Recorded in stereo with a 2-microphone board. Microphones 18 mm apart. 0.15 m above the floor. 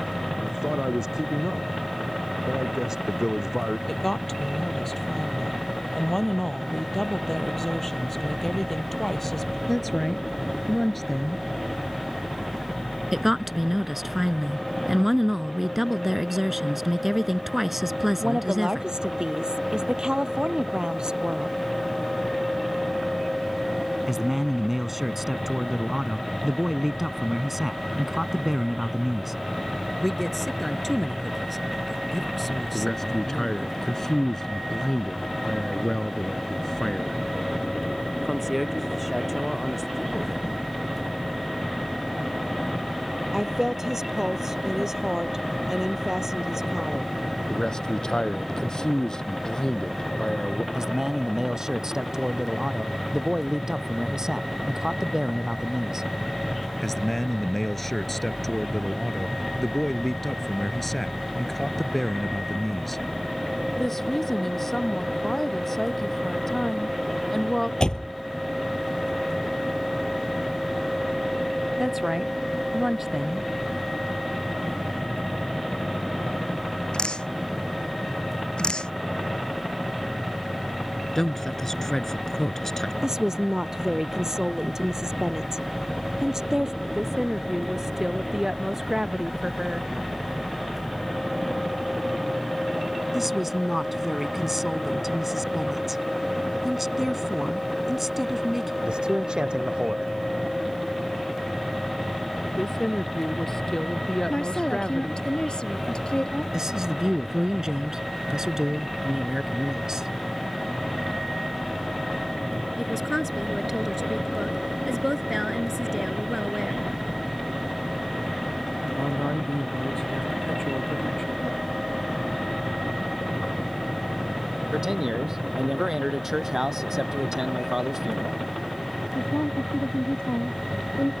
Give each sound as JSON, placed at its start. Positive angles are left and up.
{"t": 0.4, "sound": "a man speaking", "side_deg": -30}
{"t": 3.9, "sound": "a woman speaking", "side_deg": 20}
{"t": 9.7, "sound": "a woman speaking", "side_deg": 10}
{"t": 13.1, "sound": "a woman speaking", "side_deg": -15}
{"t": 18.2, "sound": "a woman speaking", "side_deg": -60}
{"t": 24.1, "sound": "a man speaking", "side_deg": -15}
{"t": 30.0, "sound": "a man speaking", "side_deg": 0}
{"t": 32.7, "sound": "a man speaking", "side_deg": 25}
{"t": 38.2, "sound": "a woman speaking", "side_deg": -5}
{"t": 43.3, "sound": "a woman speaking", "side_deg": -30}
{"t": 47.5, "sound": "a man speaking", "side_deg": 45}
{"t": 50.7, "sound": "a man speaking", "side_deg": -35}
{"t": 56.8, "sound": "a man speaking", "side_deg": 10}
{"t": 63.8, "sound": "a woman speaking", "side_deg": 20}
{"t": 67.8, "sound": "a door slam", "side_deg": 55}
{"t": 71.8, "sound": "a woman speaking", "side_deg": -25}
{"t": 76.9, "sound": "dripping", "side_deg": 80}
{"t": 81.2, "sound": "a woman speaking", "side_deg": 25}
{"t": 83.0, "sound": "a woman speaking", "side_deg": -35}
{"t": 86.8, "sound": "a woman speaking", "side_deg": -30}
{"t": 93.1, "sound": "a woman speaking", "side_deg": -15}
{"t": 98.8, "sound": "a man speaking", "side_deg": -70}
{"t": 102.4, "sound": "a woman speaking", "side_deg": 30}
{"t": 104.3, "sound": "a woman speaking", "side_deg": 65}
{"t": 106.5, "sound": "a man speaking", "side_deg": -45}
{"t": 112.8, "sound": "a woman speaking", "side_deg": -10}
{"t": 119.0, "sound": "a man speaking", "side_deg": 25}
{"t": 124.7, "sound": "a man speaking", "side_deg": -30}
{"t": 129.2, "sound": "a woman speaking", "side_deg": 80}